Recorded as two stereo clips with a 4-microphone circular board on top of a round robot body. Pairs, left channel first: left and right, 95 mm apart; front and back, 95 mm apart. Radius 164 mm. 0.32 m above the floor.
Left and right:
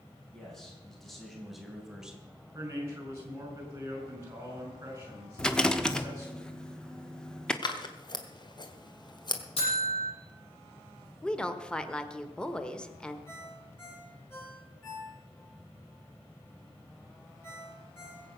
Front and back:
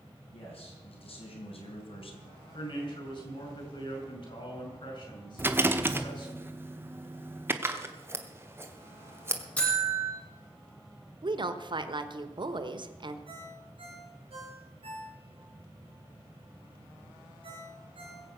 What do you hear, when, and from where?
0.3 s a man speaking: 5° left, 4 m; by 2.4 s 10° right, 1.9 m
2.5 s a man speaking: 25° right, 5.5 m
5.4 s a rattle: 160° left, 1.3 m
7.6 s scissors: 120° left, 1.6 m
9.6 s a buzzer: 75° left, 6.5 m
11.2 s a woman speaking: 170° left, 1.3 m
13.3 s a ringtone: 155° left, 5 m